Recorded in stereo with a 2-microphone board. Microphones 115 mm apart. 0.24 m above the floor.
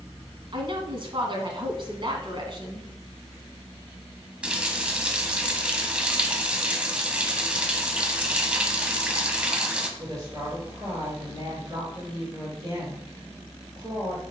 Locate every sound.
0.5 s a woman speaking: 45° right (ahead or behind), 1.9 m
4.4 s a running tap: 10° right (ahead or behind), 1.1 m
10.0 s a woman speaking: 35° right (ahead or behind), 4 m